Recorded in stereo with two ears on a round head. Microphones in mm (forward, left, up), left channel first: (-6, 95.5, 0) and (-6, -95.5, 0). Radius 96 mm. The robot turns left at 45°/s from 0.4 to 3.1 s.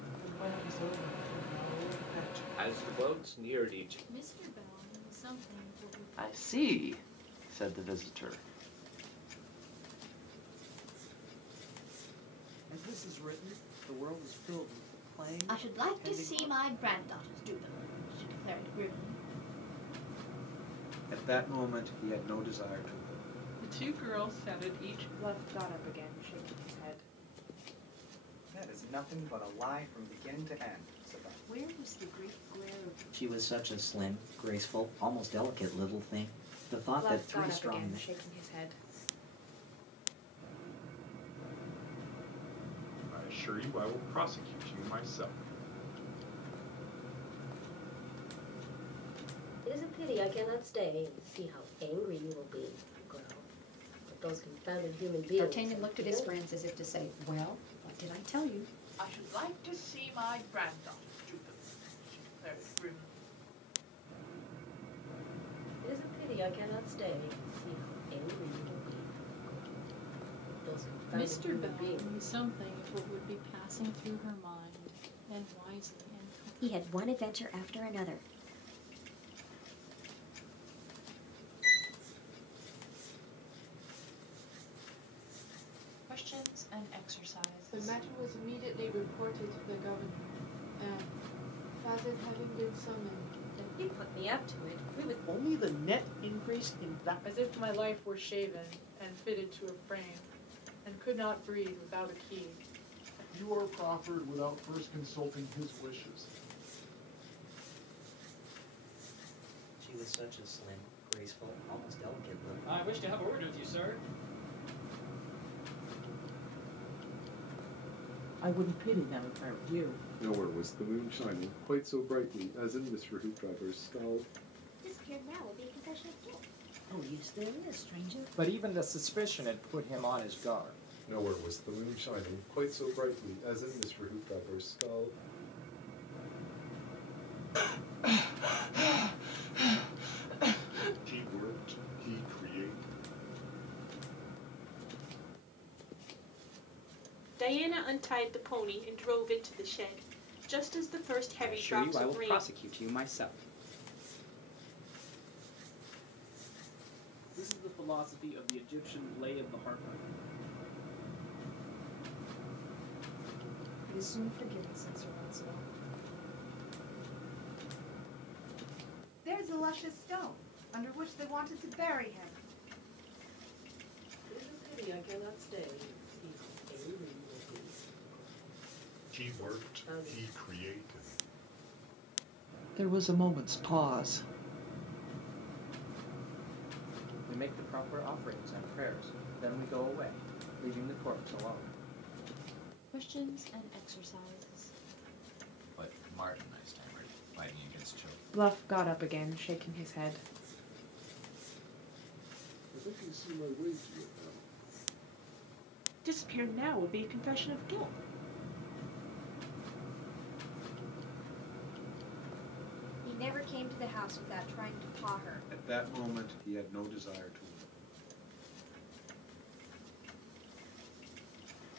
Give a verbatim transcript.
As the boats neared each... Mister Bell knew something. I see, said the visitor. As this is written, the world is filled with playing... I should like to see my granddaughters do them, she declared grimly. At that moment, he had no desire to. The two girls sat at each... Bluff got up again, shaking his head. That is nothing but a lie from beginning to end, said I. Where was the great glare of... She was such a slim, graceful, almost delicate little thing. The thought Bluff that three got strong... up again, shaking his head. I assure you I will prosecute you myself. It is a pity I cannot stay and see how angry you will be, he growled. But those confounded human beings... D'Artagnan looked at his friends as if to say, well, what did I tell you? I should like to see my granddaughters do them, she declared grimly. It is a pity I cannot stay and see how angry you will be, he growled. But those confounded Mister human beings... Mister Bell knew something of what would be passing through her mind, and wisely and comfortably. He had one adventure after another. Questions and exercises. The matter was immediately reported to the governor, and Fazed having been summoned, and he put me up to it. We would only the net increase in that, as if my life were shaven and fitted to a frame, and could not breathe without a key. You are proffered without first consulting his wishes. She was such a slim, graceful, almost delicate little... I wish to have a word with you, sir. I wouldn't pity them if I were you. Nowhere was the moon shining quite so brightly as in Mister Hoopdriver's skull. Disappeared now will be a confession of guilt. Oh, yes, there is, stranger. But even the suspicion had put him on his guard. Nowhere was the moon shining quite so brightly as in Mister Hoopdriver's skull. He worked, he created. Diana untied the pony and drove into the shed, just as the first heavy drops of rain... I assure you I will prosecute you myself. This is the philosophy of the Egyptian Lay of the Harper. It is sooner forgiven, said Sir Lancelot. There's a luscious stone, under which they wanted to bury him. It is a pity I cannot stay and see how angry you will be, he growled. He worked, he created. There was a moment's pause. We make the proper offerings and prayers. Then we go away, leaving the corpse alone. Questions and exercises. But Martin I stammered, fighting against choking. Bluff got up again, shaking his head. I think I see my way to it now. Disappear now would be a confession of guilt. He never came to the house without trying to paw her. At that moment, he had no desire to live.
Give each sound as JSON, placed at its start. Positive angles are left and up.
{"t": 0.2, "sound": "a woman speaking", "azimuth_deg": 150, "distance_m": 2.5}
{"t": 2.6, "sound": "a man speaking", "side_deg": -5, "distance_m": 1.2}
{"t": 4.1, "sound": "a woman speaking", "side_deg": -15, "distance_m": 2.0}
{"t": 6.2, "sound": "a woman speaking", "side_deg": 5, "distance_m": 0.8}
{"t": 12.7, "sound": "a man speaking", "side_deg": -15, "distance_m": 0.8}
{"t": 15.5, "sound": "a woman speaking", "side_deg": -30, "distance_m": 1.4}
{"t": 21.1, "sound": "a man speaking", "side_deg": 10, "distance_m": 0.9}
{"t": 23.6, "sound": "a woman speaking", "side_deg": 0, "distance_m": 1.5}
{"t": 25.2, "sound": "a woman speaking", "side_deg": -15, "distance_m": 1.3}
{"t": 28.5, "sound": "a man speaking", "side_deg": -15, "distance_m": 1.9}
{"t": 31.5, "sound": "a woman speaking", "side_deg": 45, "distance_m": 1.2}
{"t": 33.1, "sound": "a man speaking", "side_deg": -10, "distance_m": 1.2}
{"t": 37.0, "sound": "a woman speaking", "side_deg": 45, "distance_m": 1.2}
{"t": 43.1, "sound": "a man speaking", "side_deg": 0, "distance_m": 3.0}
{"t": 49.6, "sound": "a woman speaking", "side_deg": 0, "distance_m": 2.0}
{"t": 55.4, "sound": "a woman speaking", "side_deg": 35, "distance_m": 1.0}
{"t": 59.0, "sound": "a woman speaking", "side_deg": 0, "distance_m": 2.5}
{"t": 65.8, "sound": "a woman speaking", "side_deg": 10, "distance_m": 3.0}
{"t": 71.1, "sound": "a woman speaking", "side_deg": -25, "distance_m": 1.0}
{"t": 76.6, "sound": "a woman speaking", "side_deg": 0, "distance_m": 0.7}
{"t": 81.6, "sound": "a violin", "side_deg": 0, "distance_m": 1.8}
{"t": 86.1, "sound": "a woman speaking", "side_deg": 5, "distance_m": 3.0}
{"t": 87.7, "sound": "a woman speaking", "side_deg": -20, "distance_m": 2.0}
{"t": 93.8, "sound": "a woman speaking", "side_deg": 15, "distance_m": 3.0}
{"t": 95.3, "sound": "a man speaking", "side_deg": 25, "distance_m": 1.0}
{"t": 97.2, "sound": "a woman speaking", "side_deg": 5, "distance_m": 2.0}
{"t": 103.3, "sound": "a man speaking", "side_deg": 20, "distance_m": 3.0}
{"t": 109.8, "sound": "a man speaking", "side_deg": 15, "distance_m": 3.5}
{"t": 112.7, "sound": "a man speaking", "side_deg": -35, "distance_m": 1.3}
{"t": 118.4, "sound": "a woman speaking", "side_deg": -15, "distance_m": 1.0}
{"t": 120.2, "sound": "a man speaking", "side_deg": 10, "distance_m": 0.9}
{"t": 124.8, "sound": "a woman speaking", "side_deg": 0, "distance_m": 3.5}
{"t": 126.9, "sound": "a man speaking", "side_deg": -25, "distance_m": 0.8}
{"t": 128.4, "sound": "a man speaking", "side_deg": -15, "distance_m": 0.6}
{"t": 131.1, "sound": "a man speaking", "side_deg": 25, "distance_m": 2.0}
{"t": 137.6, "sound": "breathing", "side_deg": 20, "distance_m": 2.5}
{"t": 141.1, "sound": "a man speaking", "side_deg": 25, "distance_m": 3.0}
{"t": 147.4, "sound": "a woman speaking", "side_deg": 0, "distance_m": 1.4}
{"t": 151.4, "sound": "a man speaking", "side_deg": 35, "distance_m": 0.8}
{"t": 157.4, "sound": "a man speaking", "side_deg": 30, "distance_m": 0.8}
{"t": 163.9, "sound": "a woman speaking", "side_deg": 0, "distance_m": 3.0}
{"t": 169.2, "sound": "a woman speaking", "side_deg": -40, "distance_m": 2.0}
{"t": 174.3, "sound": "a woman speaking", "side_deg": 15, "distance_m": 3.5}
{"t": 179.1, "sound": "a man speaking", "side_deg": 0, "distance_m": 2.0}
{"t": 182.8, "sound": "a woman speaking", "side_deg": -25, "distance_m": 0.7}
{"t": 187.3, "sound": "a man speaking", "side_deg": -15, "distance_m": 0.9}
{"t": 192.9, "sound": "a woman speaking", "side_deg": 20, "distance_m": 0.8}
{"t": 195.8, "sound": "a man speaking", "side_deg": -25, "distance_m": 2.0}
{"t": 198.3, "sound": "a woman speaking", "side_deg": 5, "distance_m": 0.8}
{"t": 202.7, "sound": "a man speaking", "side_deg": -30, "distance_m": 1.1}
{"t": 206.1, "sound": "a woman speaking", "side_deg": -50, "distance_m": 0.9}
{"t": 213.1, "sound": "a woman speaking", "side_deg": 10, "distance_m": 1.9}
{"t": 215.5, "sound": "a man speaking", "side_deg": 5, "distance_m": 1.4}